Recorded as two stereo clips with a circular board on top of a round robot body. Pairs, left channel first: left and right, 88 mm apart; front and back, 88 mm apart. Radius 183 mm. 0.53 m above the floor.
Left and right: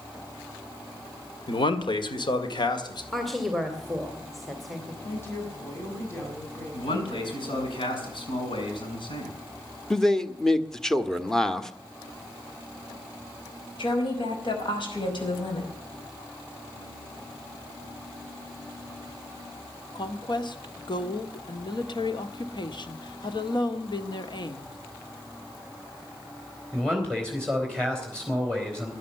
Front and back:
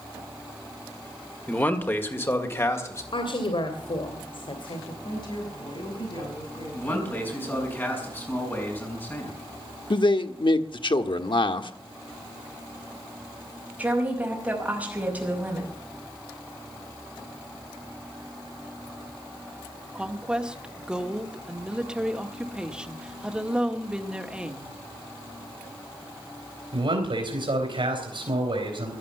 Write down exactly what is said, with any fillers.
In one place, we saw the cast of... Archie, you are a fool, said Cedric. In one place, we saw the cast of small waves on the sand. Do they make the children laugh? Germany backed up Austria to the limit. Conquest, gold, and military occupation had alone been their aim. In one place, we saw the cast of small waves on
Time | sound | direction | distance
1.5 | a man speaking | 70° left | 2.0 m
3.1 | a woman speaking | straight ahead | 2 m
5.0 | a woman speaking | 25° left | 6.5 m
6.7 | a man speaking | 70° left | 6 m
9.9 | a man speaking | 5° left | 1.3 m
13.8 | a woman speaking | 105° left | 5.5 m
19.9 | a woman speaking | 100° left | 1.8 m
26.7 | a man speaking | 170° left | 3 m